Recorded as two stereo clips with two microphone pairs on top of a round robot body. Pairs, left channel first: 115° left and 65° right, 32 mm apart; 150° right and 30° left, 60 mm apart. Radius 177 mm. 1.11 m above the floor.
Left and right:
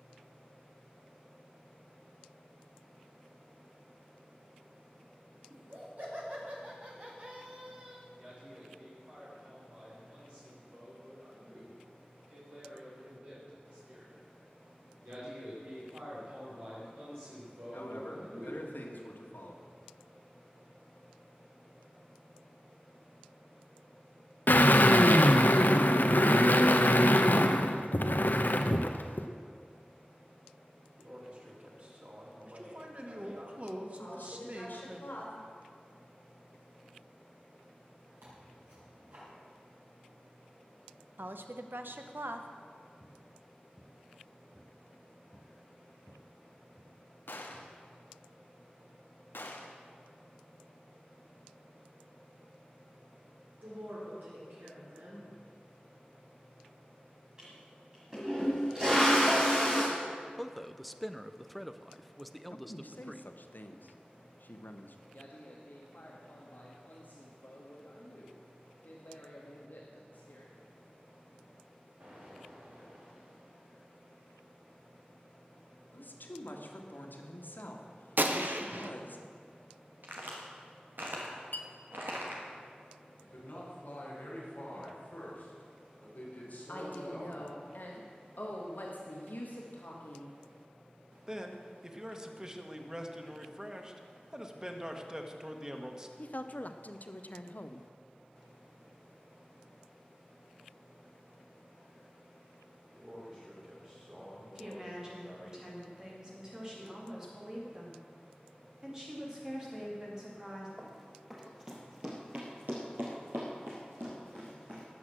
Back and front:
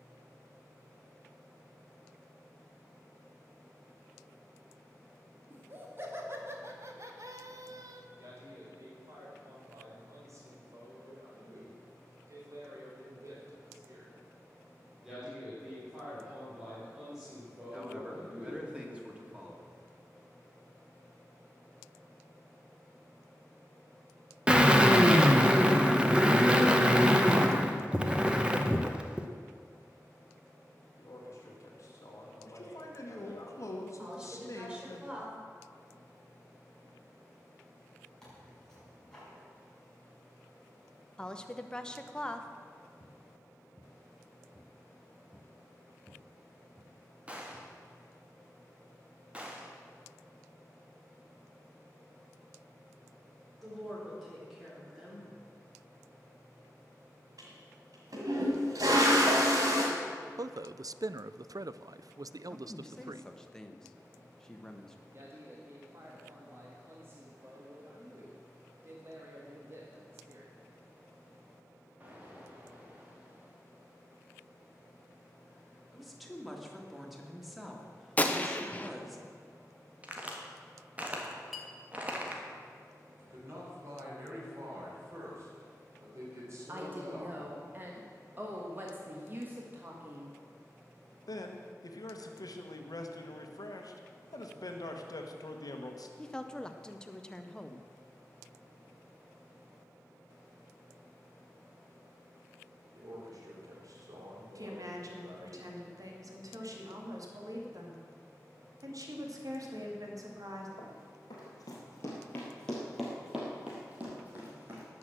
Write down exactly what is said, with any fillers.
However, better things were to follow. Did you find any old clothes of the snake? Polish with a brush or cloth. The Lord will take care of them. Otho, the spinner of the thread of life, was the eldest of the three. Such things, she reminisced. It was too much for Thornton himself. Yes, it was. Did not fly very far at first, but they did so I didn't well. know, and oh, what's the use of talking? Then, if you are sufficiently rested and refreshed, let us bend our steps toward the emeralds. He felt reluctant to return home. The orchestra kept song. He imagined the pretended things until she almost believed them. And she would scarcely have been surprised.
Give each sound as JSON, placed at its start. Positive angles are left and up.
{"t": 5.5, "sound": "laughter", "azimuth_deg": -25, "distance_m": 3.0}
{"t": 8.2, "sound": "a man speaking", "azimuth_deg": -5, "distance_m": 4.0}
{"t": 15.0, "sound": "a man speaking", "azimuth_deg": -55, "distance_m": 3.5}
{"t": 17.7, "sound": "a man speaking", "azimuth_deg": 100, "distance_m": 2.5}
{"t": 24.5, "sound": "a drill", "azimuth_deg": 105, "distance_m": 1.0}
{"t": 31.0, "sound": "a man speaking", "azimuth_deg": -105, "distance_m": 3.0}
{"t": 32.5, "sound": "a man speaking", "azimuth_deg": -110, "distance_m": 2.0}
{"t": 34.0, "sound": "a woman speaking", "azimuth_deg": 100, "distance_m": 4.5}
{"t": 38.2, "sound": "tearing paper", "azimuth_deg": -70, "distance_m": 6.0}
{"t": 41.2, "sound": "a woman speaking", "azimuth_deg": -70, "distance_m": 0.9}
{"t": 43.0, "sound": "footsteps", "azimuth_deg": 10, "distance_m": 3.0}
{"t": 47.3, "sound": "a gunshot", "azimuth_deg": 100, "distance_m": 0.9}
{"t": 53.6, "sound": "a woman speaking", "azimuth_deg": -60, "distance_m": 5.0}
{"t": 57.4, "sound": "a toilet flushing", "azimuth_deg": 0, "distance_m": 1.7}
{"t": 60.4, "sound": "a man speaking", "azimuth_deg": 30, "distance_m": 0.5}
{"t": 62.5, "sound": "a man speaking", "azimuth_deg": 130, "distance_m": 1.2}
{"t": 65.1, "sound": "a man speaking", "azimuth_deg": 80, "distance_m": 1.6}
{"t": 72.0, "sound": "an explosion", "azimuth_deg": -35, "distance_m": 3.5}
{"t": 75.9, "sound": "a woman speaking", "azimuth_deg": 120, "distance_m": 2.0}
{"t": 78.2, "sound": "a gunshot", "azimuth_deg": -85, "distance_m": 1.2}
{"t": 80.0, "sound": "a crack", "azimuth_deg": -40, "distance_m": 1.5}
{"t": 81.5, "sound": "a clink", "azimuth_deg": 120, "distance_m": 1.4}
{"t": 83.2, "sound": "a man speaking", "azimuth_deg": 70, "distance_m": 4.5}
{"t": 86.7, "sound": "a woman speaking", "azimuth_deg": 90, "distance_m": 1.5}
{"t": 91.3, "sound": "a man speaking", "azimuth_deg": -140, "distance_m": 1.6}
{"t": 96.2, "sound": "a woman speaking", "azimuth_deg": 130, "distance_m": 0.8}
{"t": 102.9, "sound": "a man speaking", "azimuth_deg": 5, "distance_m": 3.5}
{"t": 104.5, "sound": "a woman speaking", "azimuth_deg": 5, "distance_m": 2.5}
{"t": 110.8, "sound": "running footsteps", "azimuth_deg": -145, "distance_m": 2.0}